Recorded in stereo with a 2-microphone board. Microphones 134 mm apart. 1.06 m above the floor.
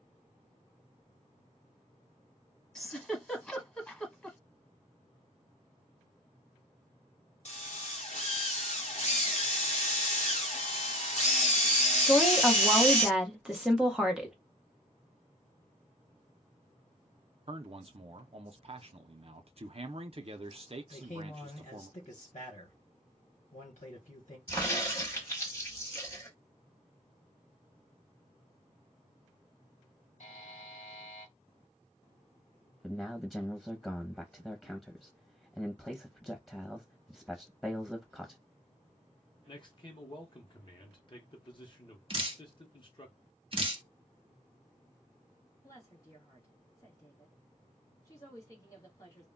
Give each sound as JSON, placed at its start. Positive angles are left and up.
{"t": 2.8, "sound": "a giggle", "side_deg": 5, "distance_m": 1.0}
{"t": 7.5, "sound": "a drill", "side_deg": 55, "distance_m": 0.7}
{"t": 12.1, "sound": "a woman speaking", "side_deg": -5, "distance_m": 0.8}
{"t": 17.5, "sound": "a man speaking", "side_deg": -45, "distance_m": 0.5}
{"t": 20.9, "sound": "a man speaking", "side_deg": 60, "distance_m": 1.1}
{"t": 24.5, "sound": "a crack", "side_deg": 25, "distance_m": 1.3}
{"t": 30.2, "sound": "a buzzer", "side_deg": 60, "distance_m": 1.2}
{"t": 32.8, "sound": "a man speaking", "side_deg": 5, "distance_m": 0.5}
{"t": 39.5, "sound": "a man speaking", "side_deg": 35, "distance_m": 0.8}
{"t": 42.1, "sound": "dripping", "side_deg": -40, "distance_m": 0.7}
{"t": 45.6, "sound": "a woman speaking", "side_deg": 25, "distance_m": 1.1}